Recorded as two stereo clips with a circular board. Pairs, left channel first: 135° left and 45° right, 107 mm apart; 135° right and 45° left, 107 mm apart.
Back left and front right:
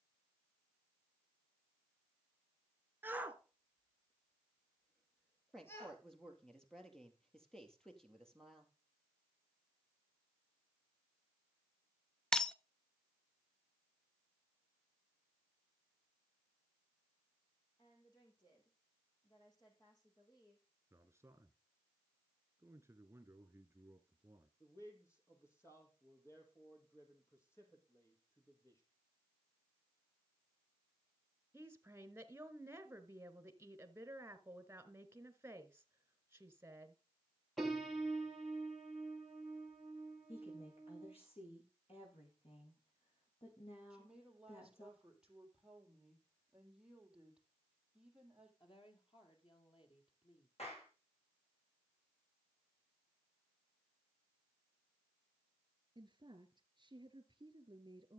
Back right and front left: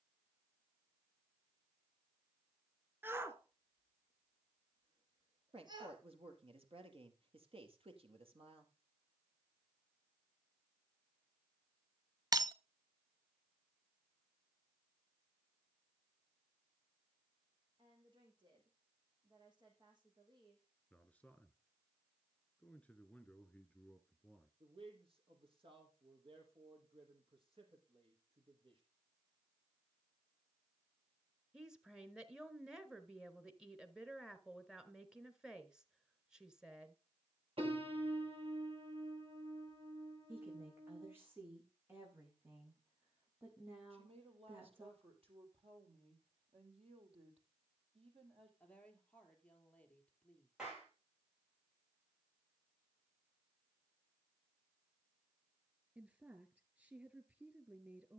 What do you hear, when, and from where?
3.0 s a shout: straight ahead, 1.2 m; by 6.0 s 75° left, 1.9 m
5.5 s a woman speaking: 50° left, 2.5 m
12.3 s breaking glass: 55° left, 0.6 m
17.8 s a woman speaking: 90° left, 5.5 m
20.9 s a man speaking: 75° right, 1.3 m
24.6 s a man speaking: 75° left, 4.5 m
31.5 s a woman speaking: 30° right, 1.3 m
37.6 s a piano: 50° left, 3 m
40.3 s a woman speaking: 115° left, 6 m
43.9 s a woman speaking: 35° left, 3.5 m
48.6 s a woman speaking: 150° left, 2.5 m
50.6 s a clap: 125° left, 8 m
56.0 s a woman speaking: 25° right, 2.0 m